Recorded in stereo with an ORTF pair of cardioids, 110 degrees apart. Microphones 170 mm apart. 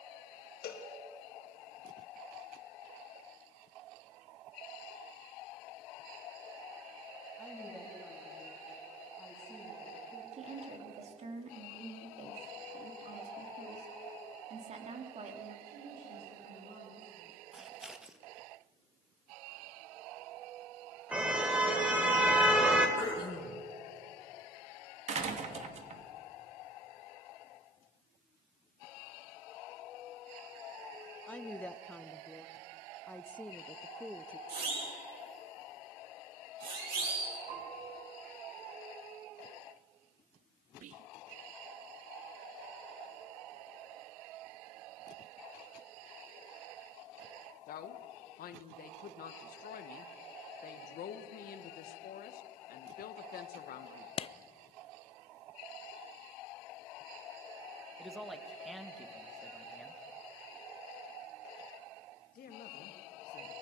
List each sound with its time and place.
0.6 s a cowbell: 65° left, 3 m
7.4 s a woman speaking: 5° right, 9 m
10.3 s a woman speaking: 40° right, 3.5 m
15.7 s a woman speaking: 70° right, 10 m
17.5 s scissors: 5° right, 1.4 m
21.1 s a car horn: 5° right, 3 m
23.0 s throat clearing: 30° left, 2.5 m
25.1 s a door slam: 45° right, 1.9 m
31.3 s a woman speaking: 5° left, 0.7 m
34.5 s a siren: 60° right, 8.5 m
37.5 s a piano: 50° right, 8 m
40.8 s whispering: 50° right, 0.6 m
47.7 s a woman speaking: 60° left, 1.5 m
54.2 s a clap: 35° left, 0.5 m
58.0 s a man speaking: straight ahead, 1.8 m
62.4 s a man speaking: 60° left, 2.5 m